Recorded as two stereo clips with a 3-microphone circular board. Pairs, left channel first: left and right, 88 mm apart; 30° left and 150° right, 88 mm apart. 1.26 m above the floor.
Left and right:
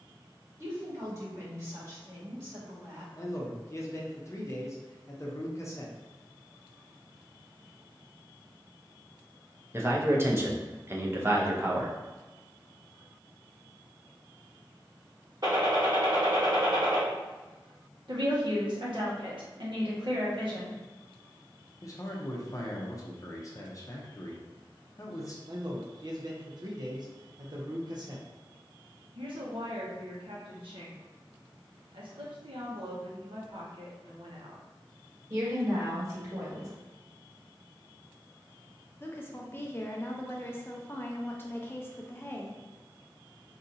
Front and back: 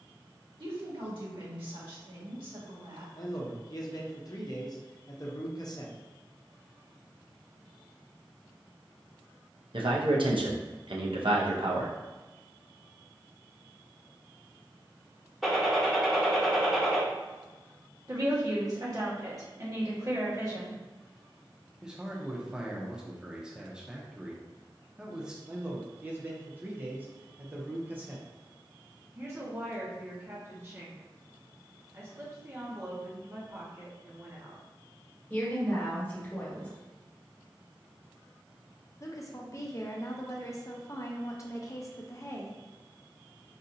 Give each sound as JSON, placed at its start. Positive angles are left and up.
{"t": 0.6, "sound": "a woman speaking", "azimuth_deg": -140, "distance_m": 1.9}
{"t": 3.1, "sound": "a man speaking", "azimuth_deg": 45, "distance_m": 0.7}
{"t": 9.7, "sound": "a man speaking", "azimuth_deg": -150, "distance_m": 0.7}
{"t": 15.4, "sound": "a gunshot", "azimuth_deg": -60, "distance_m": 1.4}
{"t": 18.1, "sound": "a woman speaking", "azimuth_deg": -105, "distance_m": 1.4}
{"t": 21.8, "sound": "a man speaking", "azimuth_deg": 130, "distance_m": 0.6}
{"t": 25.4, "sound": "a man speaking", "azimuth_deg": -85, "distance_m": 0.8}
{"t": 29.1, "sound": "a woman speaking", "azimuth_deg": -90, "distance_m": 1.1}
{"t": 35.3, "sound": "a woman speaking", "azimuth_deg": -40, "distance_m": 1.4}
{"t": 39.0, "sound": "a woman speaking", "azimuth_deg": 45, "distance_m": 0.6}